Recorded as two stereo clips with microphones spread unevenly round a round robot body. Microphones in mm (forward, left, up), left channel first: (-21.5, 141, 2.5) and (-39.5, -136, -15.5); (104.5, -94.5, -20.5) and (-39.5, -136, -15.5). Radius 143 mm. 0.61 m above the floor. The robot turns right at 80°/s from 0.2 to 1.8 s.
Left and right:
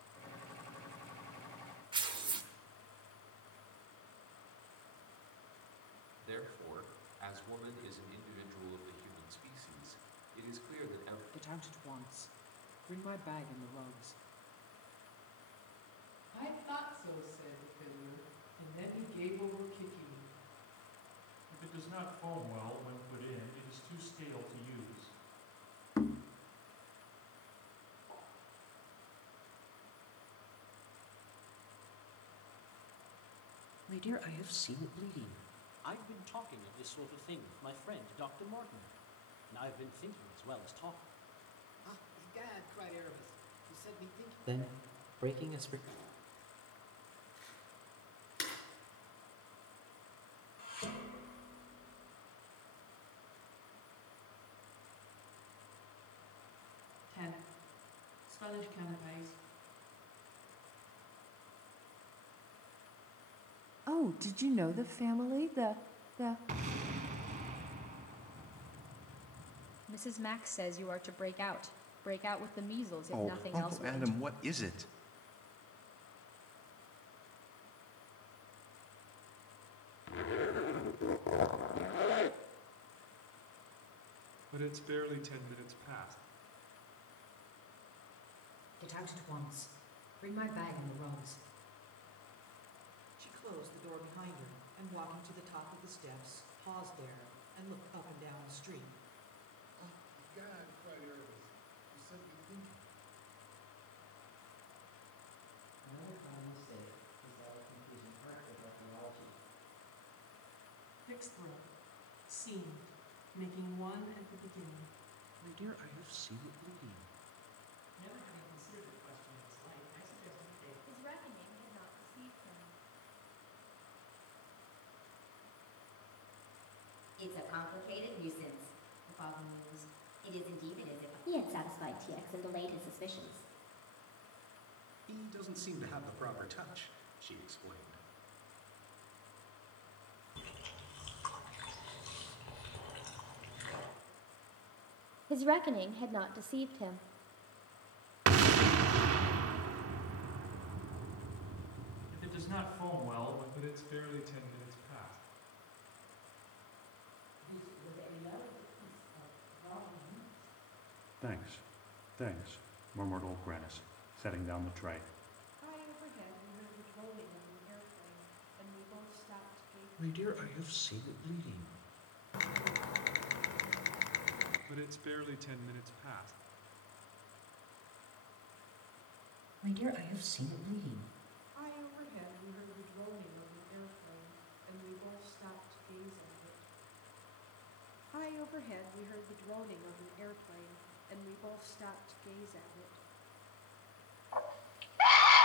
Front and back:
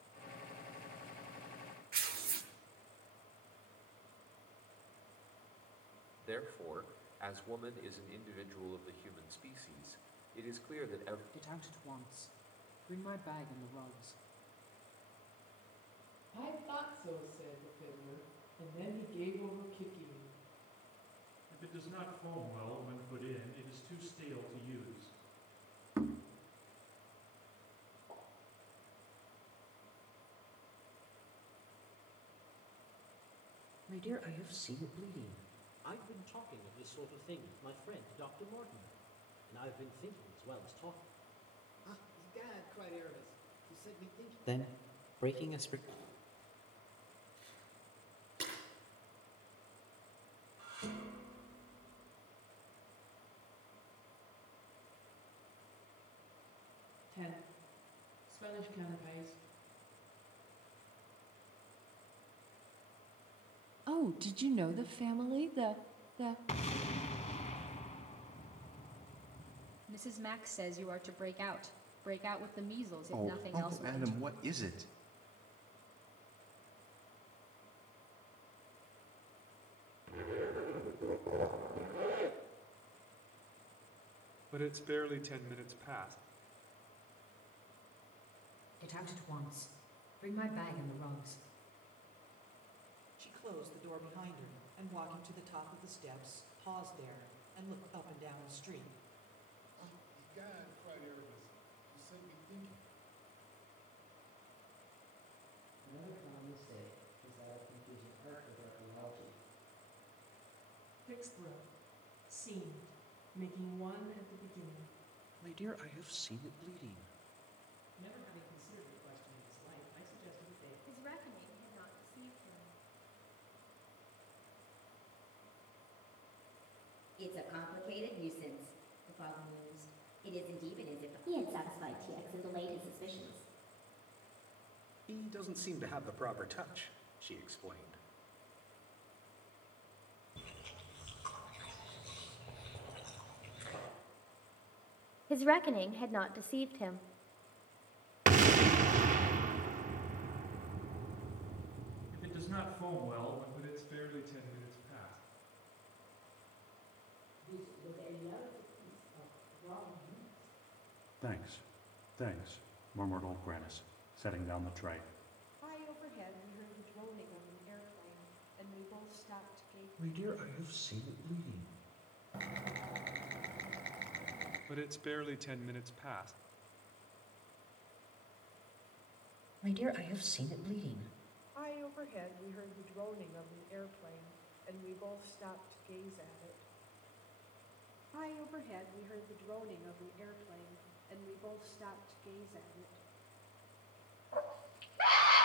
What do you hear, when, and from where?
1.9 s tearing paper: 165° right, 1.4 m
6.2 s a man speaking: 90° right, 1.7 m
11.3 s a woman speaking: 30° left, 0.8 m
16.3 s a woman speaking: 90° left, 10 m
21.5 s a man speaking: 75° left, 4.5 m
26.0 s knocking: 155° left, 0.5 m
28.1 s a pop: 125° left, 6.5 m
33.9 s a man speaking: 110° left, 1.0 m
35.8 s a man speaking: 65° left, 1.1 m
41.9 s a man speaking: 60° left, 1.5 m
44.5 s a man speaking: 25° right, 1.3 m
45.9 s crumpling: 135° left, 6 m
50.6 s dishes clattering: 145° left, 1.7 m
57.1 s a woman speaking: 125° left, 4.5 m
63.9 s a woman speaking: 160° right, 0.6 m
66.5 s an explosion: 25° right, 1.3 m
69.9 s a woman speaking: 160° left, 0.7 m
73.1 s a man speaking: 175° right, 0.8 m
80.1 s a zipper: 140° left, 0.6 m
84.5 s a man speaking: 90° right, 1.5 m
88.8 s a woman speaking: 35° left, 3 m
93.2 s a man speaking: 145° right, 2 m
99.8 s a man speaking: 150° right, 3 m
105.8 s a man speaking: 110° left, 5.5 m
111.1 s a woman speaking: 110° left, 4 m
115.4 s a man speaking: 75° right, 0.8 m
118.0 s a man speaking: 125° left, 6 m
120.9 s a woman speaking: 25° left, 3 m
127.2 s a woman speaking: 70° left, 5 m
131.3 s a woman speaking: 140° left, 1.5 m
135.1 s a man speaking: 90° right, 1.7 m
140.4 s chewing: 75° left, 3 m
145.3 s a woman speaking: 50° right, 0.6 m
148.3 s an explosion: 130° right, 0.7 m
152.1 s a man speaking: 95° left, 6 m
153.5 s a man speaking: 60° left, 2 m
157.4 s a woman speaking: 80° left, 9.5 m
161.2 s a man speaking: 5° right, 1.0 m
165.6 s a woman speaking: 25° right, 2.5 m
170.0 s a man speaking: 130° left, 1.6 m
172.3 s typing on a keyboard: 125° left, 0.7 m
174.7 s a man speaking: 75° right, 0.9 m
179.6 s a man speaking: 80° right, 2 m
181.6 s a woman speaking: 50° right, 2.5 m
188.1 s a woman speaking: 115° left, 1.1 m
194.3 s a scream: 60° left, 1.5 m